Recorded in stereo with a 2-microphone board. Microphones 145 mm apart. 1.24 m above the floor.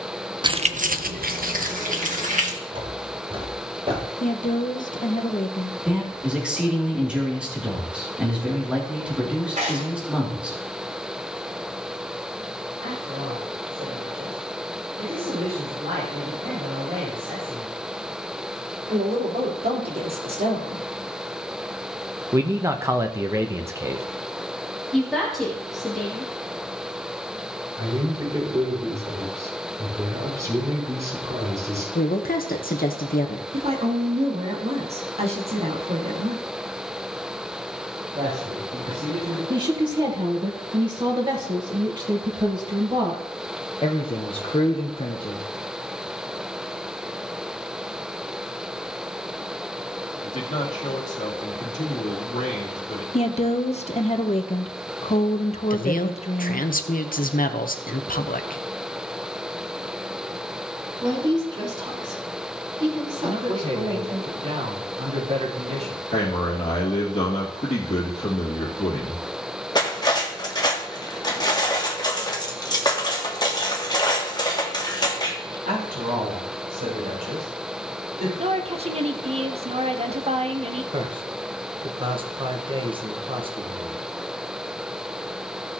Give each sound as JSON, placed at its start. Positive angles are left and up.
{"t": 0.4, "sound": "keys jangling", "side_deg": -30, "distance_m": 0.5}
{"t": 2.7, "sound": "footsteps", "side_deg": -35, "distance_m": 1.8}
{"t": 4.2, "sound": "a woman speaking", "side_deg": 60, "distance_m": 1.0}
{"t": 5.8, "sound": "a man speaking", "side_deg": -5, "distance_m": 2.5}
{"t": 9.6, "sound": "tearing paper", "side_deg": -60, "distance_m": 5.0}
{"t": 12.8, "sound": "a man speaking", "side_deg": -70, "distance_m": 6.0}
{"t": 18.9, "sound": "a woman speaking", "side_deg": -85, "distance_m": 3.5}
{"t": 22.3, "sound": "a man speaking", "side_deg": -20, "distance_m": 0.8}
{"t": 24.9, "sound": "a woman speaking", "side_deg": 0, "distance_m": 2.5}
{"t": 27.8, "sound": "a man speaking", "side_deg": -25, "distance_m": 4.5}
{"t": 31.9, "sound": "a woman speaking", "side_deg": 80, "distance_m": 0.9}
{"t": 33.5, "sound": "a woman speaking", "side_deg": -45, "distance_m": 1.7}
{"t": 38.1, "sound": "a man speaking", "side_deg": -40, "distance_m": 6.5}
{"t": 39.5, "sound": "a woman speaking", "side_deg": -35, "distance_m": 1.3}
{"t": 43.8, "sound": "a man speaking", "side_deg": 40, "distance_m": 0.9}
{"t": 50.2, "sound": "a man speaking", "side_deg": 55, "distance_m": 2.5}
{"t": 53.1, "sound": "a woman speaking", "side_deg": 45, "distance_m": 0.8}
{"t": 55.7, "sound": "a man speaking", "side_deg": 75, "distance_m": 0.8}
{"t": 61.0, "sound": "a woman speaking", "side_deg": -30, "distance_m": 4.0}
{"t": 63.2, "sound": "a man speaking", "side_deg": -45, "distance_m": 3.5}
{"t": 66.1, "sound": "a man speaking", "side_deg": 50, "distance_m": 2.0}
{"t": 69.8, "sound": "cutlery clinking", "side_deg": 30, "distance_m": 1.3}
{"t": 75.7, "sound": "a man speaking", "side_deg": -90, "distance_m": 4.5}
{"t": 78.4, "sound": "a woman speaking", "side_deg": -45, "distance_m": 1.0}
{"t": 80.9, "sound": "a man speaking", "side_deg": -35, "distance_m": 1.2}